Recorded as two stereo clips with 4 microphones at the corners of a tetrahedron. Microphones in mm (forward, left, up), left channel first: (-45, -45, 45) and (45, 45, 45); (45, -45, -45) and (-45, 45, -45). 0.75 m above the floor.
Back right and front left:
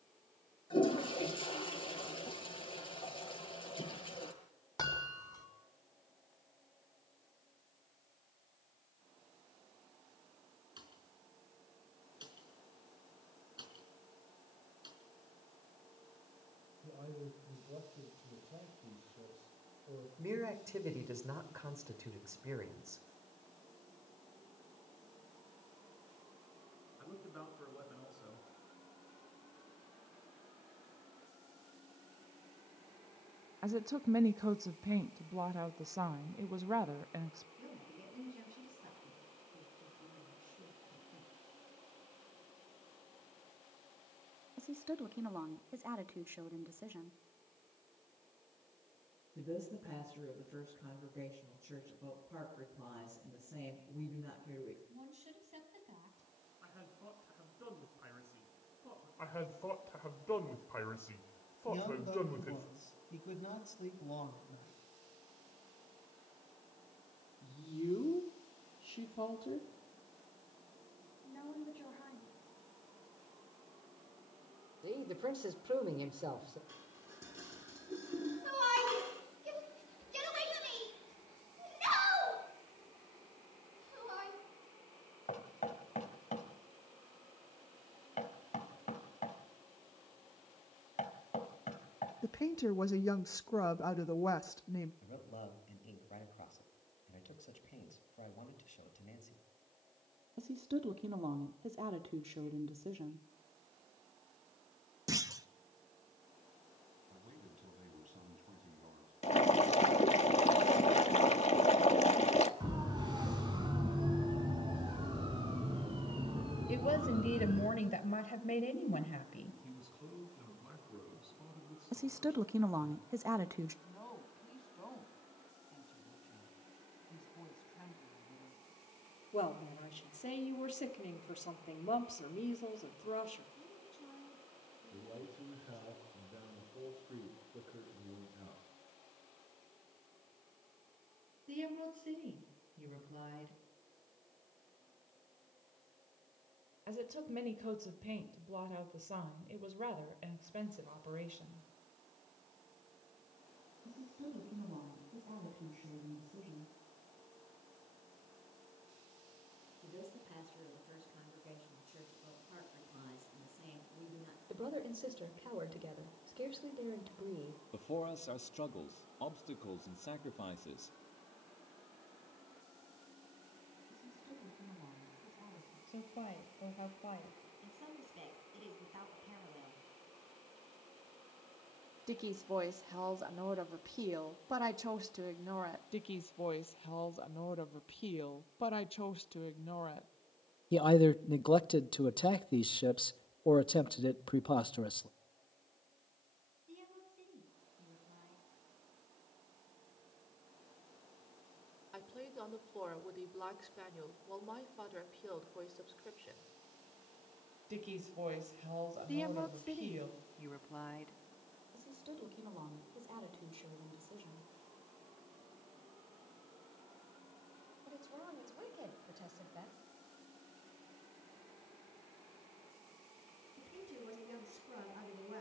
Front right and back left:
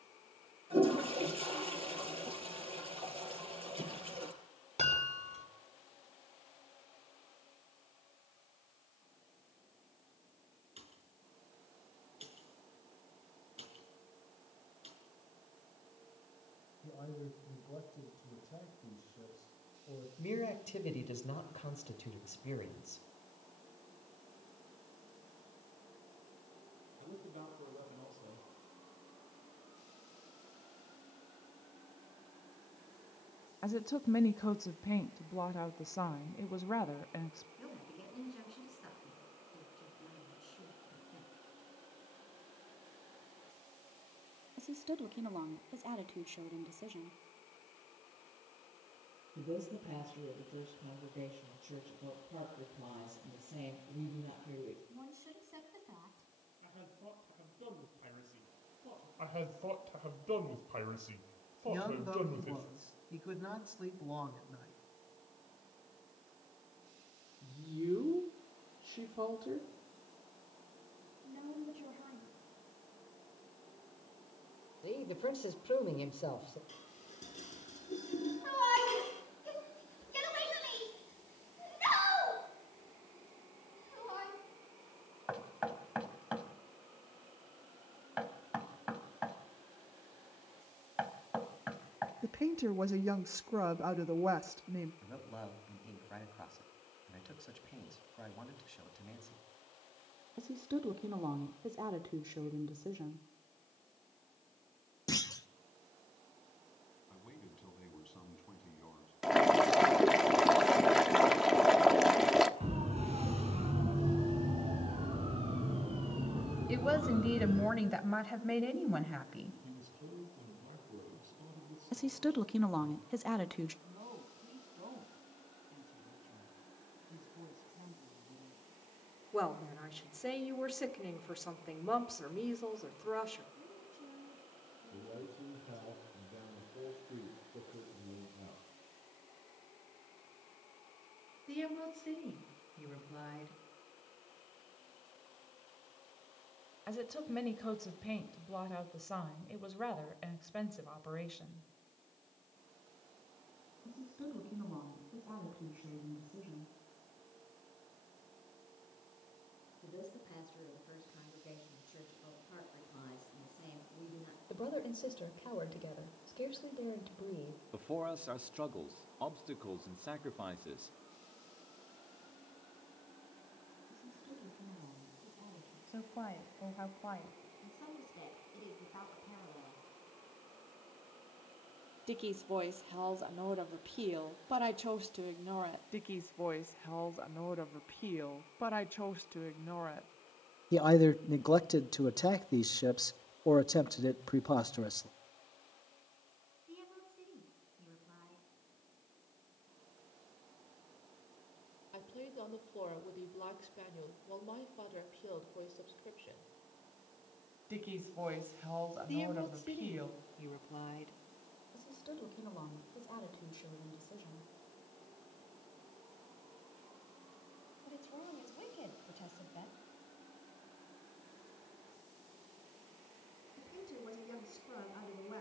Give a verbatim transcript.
Mere activity does not constitute experience. I looked about for eleven also. As it took many coats of paint to blot out the sign, it was rather an experience. As he stood looking along, his attitude showed indecision. To this, the pastor of the First Congregational Church of Oak Park replies in the same we do not period. One should accept the fact. I had thought to have done with piracy. Thought I had thought to have done with piracy. Thought Young to have done with he was, it. He could not sleep long at night. You? She faltered. No, but your highness. See, the prince is pluming himself. So was a young scrub out of the West named... I wrote love in ink right across it, and I took such pains, for I wanted to show it to Nancy. As he stood looking along, his attitude showed indecision. I waited till they were some twenty yards. It was indeed a morning that might have made anyone happy. He was clothed in a black robe spotted with... As he stood looking along it, his attitude... No, please don't, answered Richard, his voice trembling a little. Well, then, I should say you were sickening for something, mumps or measles or thrush or... The lights in the house and down the whole street flickered and went out. The Emerald City, he replied. As it took many coats of paint to blot out the sign, it was rather an expensive operation. As he stood looking along, his attitude showed indecision. To this, the pastor of the First Congregational Church of Oak Park replies in the same we do not... The brother and sister cowered together, scarcely daring to breathe. Before us are struggles, obstacles, and sacrifices. As he stood looking along, his attitude... So quiet, oh how quiet. In some respects, it is without a parallel. Dickie's voice held a note of appeal, but I chose to ignore it. Dickie's voice held a note of appeal, but I chose to ignore it. He either neglected to attack these ships or attempted it preposterously. The Emerald City, he replied. I played on the floor with a black spaniel while my father appealed for a subscription. Dickie's voice held a note of appeal, he replied. As he stood looking along, his attitude showed indecision. But it's wrong, it's wicked, protested Beth. The painter was a young scrub out of the West.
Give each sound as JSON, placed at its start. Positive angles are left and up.
{"t": 0.7, "sound": "a toilet flushing", "azimuth_deg": 175, "distance_m": 6.0}
{"t": 4.8, "sound": "a chime", "azimuth_deg": 165, "distance_m": 7.0}
{"t": 10.8, "sound": "a pop", "azimuth_deg": 100, "distance_m": 4.5}
{"t": 16.8, "sound": "a man speaking", "azimuth_deg": 15, "distance_m": 3.5}
{"t": 20.2, "sound": "a man speaking", "azimuth_deg": -20, "distance_m": 3.5}
{"t": 27.0, "sound": "a man speaking", "azimuth_deg": 130, "distance_m": 8.0}
{"t": 33.6, "sound": "a woman speaking", "azimuth_deg": -5, "distance_m": 0.8}
{"t": 37.6, "sound": "a woman speaking", "azimuth_deg": 45, "distance_m": 9.5}
{"t": 44.6, "sound": "a woman speaking", "azimuth_deg": 115, "distance_m": 1.3}
{"t": 49.4, "sound": "a woman speaking", "azimuth_deg": 115, "distance_m": 9.0}
{"t": 54.9, "sound": "a woman speaking", "azimuth_deg": 70, "distance_m": 5.0}
{"t": 56.6, "sound": "a man speaking", "azimuth_deg": 115, "distance_m": 8.0}
{"t": 59.2, "sound": "a man speaking", "azimuth_deg": 155, "distance_m": 2.5}
{"t": 61.7, "sound": "a man speaking", "azimuth_deg": -145, "distance_m": 4.0}
{"t": 67.4, "sound": "a woman speaking", "azimuth_deg": -175, "distance_m": 2.0}
{"t": 71.2, "sound": "a woman speaking", "azimuth_deg": 150, "distance_m": 4.5}
{"t": 74.8, "sound": "a man speaking", "azimuth_deg": -5, "distance_m": 2.5}
{"t": 76.7, "sound": "dishes clattering", "azimuth_deg": -20, "distance_m": 6.0}
{"t": 78.4, "sound": "a shout", "azimuth_deg": 30, "distance_m": 7.0}
{"t": 85.3, "sound": "knocking", "azimuth_deg": -145, "distance_m": 3.0}
{"t": 92.2, "sound": "a woman speaking", "azimuth_deg": 180, "distance_m": 0.6}
{"t": 95.0, "sound": "a man speaking", "azimuth_deg": -130, "distance_m": 4.0}
{"t": 100.4, "sound": "a woman speaking", "azimuth_deg": 80, "distance_m": 1.4}
{"t": 105.1, "sound": "a clunk", "azimuth_deg": -5, "distance_m": 0.7}
{"t": 107.1, "sound": "a man speaking", "azimuth_deg": 40, "distance_m": 5.5}
{"t": 109.2, "sound": "boiling", "azimuth_deg": -140, "distance_m": 1.5}
{"t": 112.6, "sound": "a siren", "azimuth_deg": 100, "distance_m": 7.5}
{"t": 116.7, "sound": "a woman speaking", "azimuth_deg": -135, "distance_m": 3.5}
{"t": 119.6, "sound": "a man speaking", "azimuth_deg": 130, "distance_m": 9.5}
{"t": 121.9, "sound": "a woman speaking", "azimuth_deg": 45, "distance_m": 0.9}
{"t": 123.8, "sound": "a woman speaking", "azimuth_deg": 140, "distance_m": 4.5}
{"t": 129.3, "sound": "a woman speaking", "azimuth_deg": -135, "distance_m": 2.0}
{"t": 133.6, "sound": "a woman speaking", "azimuth_deg": 135, "distance_m": 9.0}
{"t": 134.9, "sound": "a man speaking", "azimuth_deg": 100, "distance_m": 10.0}
{"t": 141.5, "sound": "a woman speaking", "azimuth_deg": 45, "distance_m": 8.5}
{"t": 146.9, "sound": "a woman speaking", "azimuth_deg": 40, "distance_m": 3.0}
{"t": 153.8, "sound": "a woman speaking", "azimuth_deg": 55, "distance_m": 8.0}
{"t": 159.8, "sound": "a woman speaking", "azimuth_deg": 10, "distance_m": 9.0}
{"t": 164.5, "sound": "a woman speaking", "azimuth_deg": 0, "distance_m": 3.0}
{"t": 167.7, "sound": "a man speaking", "azimuth_deg": -150, "distance_m": 1.1}
{"t": 173.9, "sound": "a woman speaking", "azimuth_deg": 110, "distance_m": 6.5}
{"t": 175.9, "sound": "a woman speaking", "azimuth_deg": -115, "distance_m": 3.5}
{"t": 177.6, "sound": "a woman speaking", "azimuth_deg": 10, "distance_m": 6.0}
{"t": 182.1, "sound": "a woman speaking", "azimuth_deg": 105, "distance_m": 1.2}
{"t": 185.9, "sound": "a woman speaking", "azimuth_deg": -115, "distance_m": 0.7}
{"t": 190.7, "sound": "a man speaking", "azimuth_deg": -95, "distance_m": 0.6}
{"t": 196.7, "sound": "a woman speaking", "azimuth_deg": 60, "distance_m": 8.0}
{"t": 201.9, "sound": "a woman speaking", "azimuth_deg": -45, "distance_m": 2.5}
{"t": 207.7, "sound": "a woman speaking", "azimuth_deg": 60, "distance_m": 4.0}
{"t": 209.1, "sound": "a woman speaking", "azimuth_deg": -55, "distance_m": 1.5}
{"t": 211.7, "sound": "a woman speaking", "azimuth_deg": 5, "distance_m": 3.5}
{"t": 217.8, "sound": "a woman speaking", "azimuth_deg": -15, "distance_m": 5.0}
{"t": 223.6, "sound": "a woman speaking", "azimuth_deg": 15, "distance_m": 7.0}